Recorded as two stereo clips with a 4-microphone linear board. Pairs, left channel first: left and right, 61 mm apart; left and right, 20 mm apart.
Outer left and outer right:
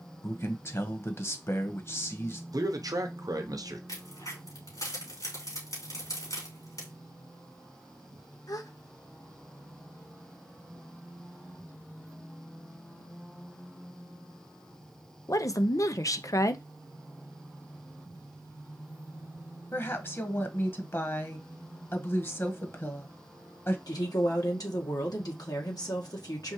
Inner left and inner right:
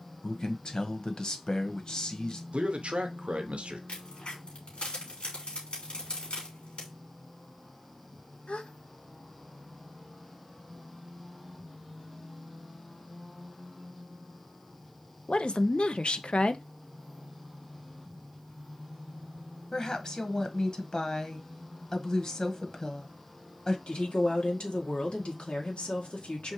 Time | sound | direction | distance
0.2 | a man speaking | 45° left (ahead or behind) | 1.1 m
2.5 | a man speaking | 75° right (ahead or behind) | 0.7 m
3.9 | a crack | 75° left (ahead or behind) | 3 m
8.5 | a gasp | 70° left (ahead or behind) | 0.7 m
15.3 | a woman speaking | 60° left (ahead or behind) | 0.5 m
19.7 | a woman speaking | 45° left (ahead or behind) | 1.1 m
23.9 | a woman speaking | 85° left | 1.4 m